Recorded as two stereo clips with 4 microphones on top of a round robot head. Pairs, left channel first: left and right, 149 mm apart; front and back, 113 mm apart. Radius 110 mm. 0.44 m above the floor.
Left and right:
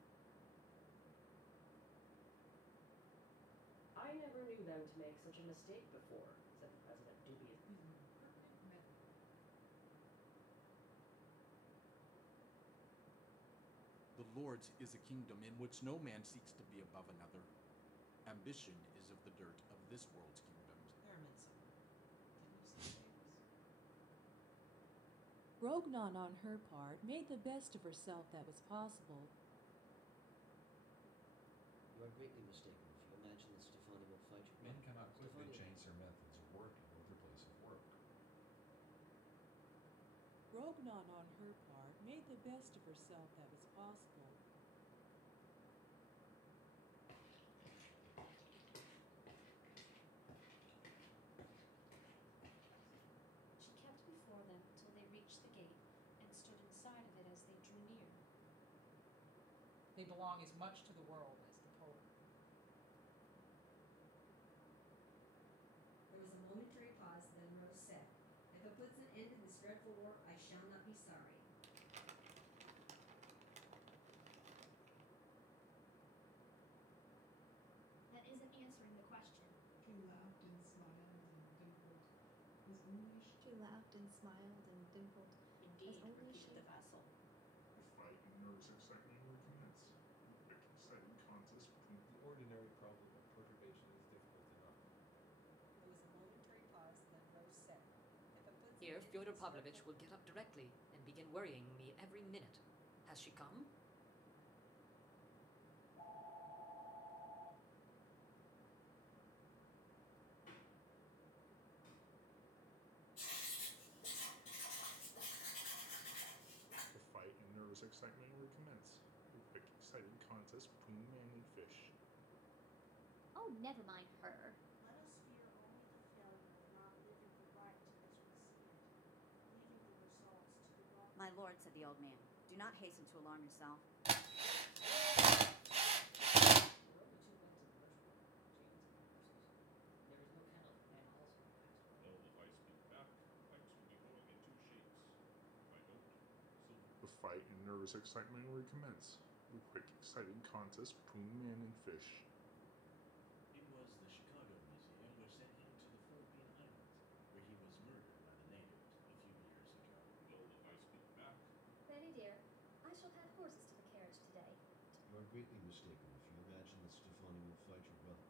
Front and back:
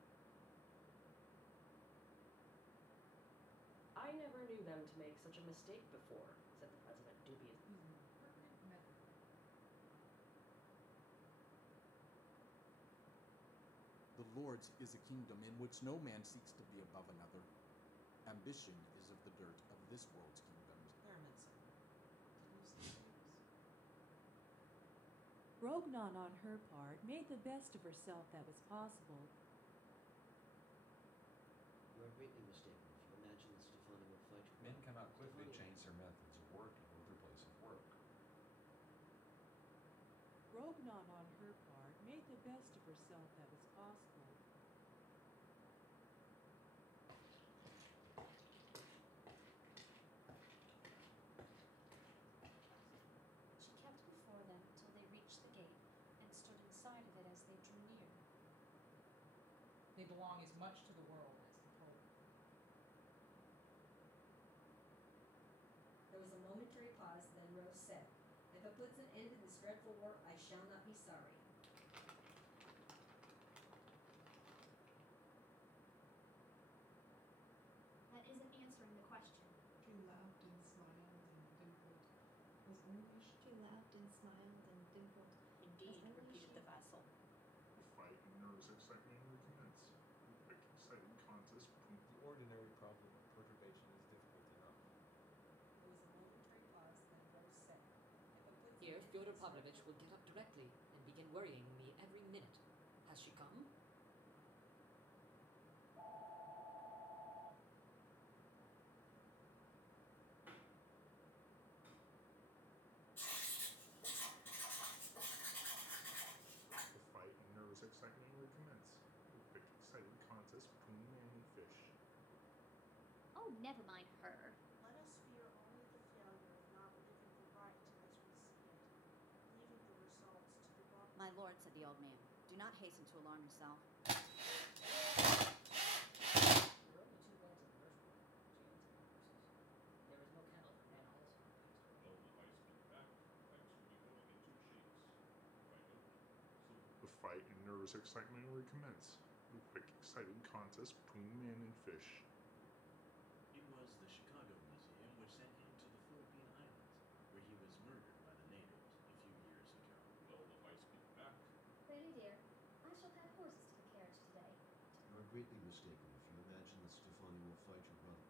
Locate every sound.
4.0 s a woman speaking: 85° left, 2 m
7.7 s a woman speaking: 110° left, 6.5 m
14.2 s a man speaking: 5° left, 0.8 m
21.0 s a woman speaking: 130° left, 4 m
22.7 s a whoosh: 135° right, 3.5 m
25.6 s a woman speaking: 120° right, 0.8 m
31.9 s a man speaking: 105° right, 1.7 m
34.6 s a man speaking: 70° left, 3.5 m
40.5 s a woman speaking: 105° right, 1.0 m
47.1 s footsteps: 125° left, 4 m; by 53.0 s 100° left, 8 m
53.6 s a woman speaking: 120° left, 3 m
60.0 s a woman speaking: 140° right, 2.5 m
66.1 s a woman speaking: 95° left, 7 m
71.6 s crumpling: 100° right, 1.0 m
78.1 s a woman speaking: 70° left, 5.5 m
79.8 s a woman speaking: 100° left, 4.5 m
83.4 s a woman speaking: 145° right, 1.9 m
85.6 s a woman speaking: 65° left, 2.5 m
87.8 s a man speaking: 105° left, 5 m
92.1 s a man speaking: 50° left, 2.5 m
95.8 s a woman speaking: 145° right, 4 m
98.8 s a man speaking: straight behind, 1.7 m
105.8 s a phone ringing: 100° left, 4.5 m
110.5 s a man speaking: 105° left, 3 m
113.2 s writing: 75° left, 6.5 m
116.9 s a man speaking: 120° right, 1.2 m
123.3 s a woman speaking: 95° right, 0.7 m
124.8 s a woman speaking: 95° left, 7 m
131.2 s a woman speaking: 150° left, 0.9 m
134.1 s a drill: 135° right, 1.3 m
136.8 s a man speaking: 105° left, 5 m
142.0 s a man speaking: 105° right, 2.5 m
147.0 s a man speaking: 100° right, 0.9 m
153.5 s a man speaking: 95° left, 5 m
160.2 s a man speaking: 95° left, 5.5 m
161.9 s a woman speaking: 115° right, 3 m
165.1 s a man speaking: 60° left, 3.5 m